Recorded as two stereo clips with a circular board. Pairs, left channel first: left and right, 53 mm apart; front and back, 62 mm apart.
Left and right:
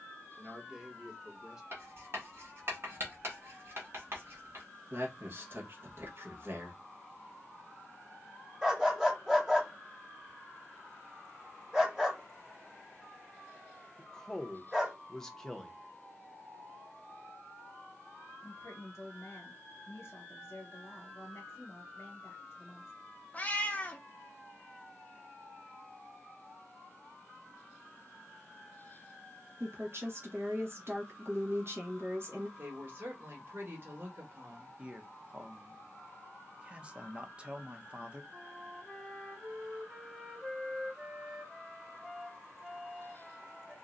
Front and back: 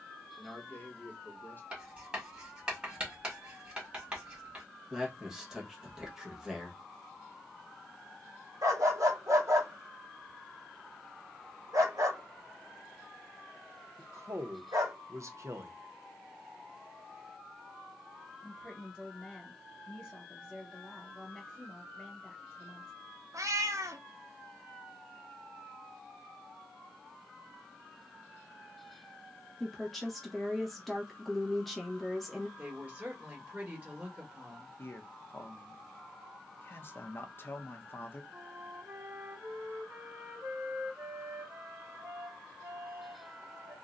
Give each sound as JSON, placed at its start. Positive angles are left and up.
{"t": 0.4, "sound": "a man speaking", "azimuth_deg": -25, "distance_m": 1.0}
{"t": 1.7, "sound": "writing", "azimuth_deg": -110, "distance_m": 1.5}
{"t": 4.9, "sound": "a man speaking", "azimuth_deg": -105, "distance_m": 1.2}
{"t": 8.6, "sound": "a dog barking", "azimuth_deg": -175, "distance_m": 1.2}
{"t": 14.0, "sound": "a woman speaking", "azimuth_deg": 170, "distance_m": 0.7}
{"t": 18.4, "sound": "a woman speaking", "azimuth_deg": 70, "distance_m": 1.1}
{"t": 23.3, "sound": "a cat meowing", "azimuth_deg": 150, "distance_m": 0.5}
{"t": 29.6, "sound": "a woman speaking", "azimuth_deg": -90, "distance_m": 1.2}
{"t": 32.6, "sound": "a woman speaking", "azimuth_deg": -125, "distance_m": 1.3}
{"t": 34.8, "sound": "a man speaking", "azimuth_deg": -30, "distance_m": 0.6}
{"t": 38.3, "sound": "a flute", "azimuth_deg": -170, "distance_m": 1.4}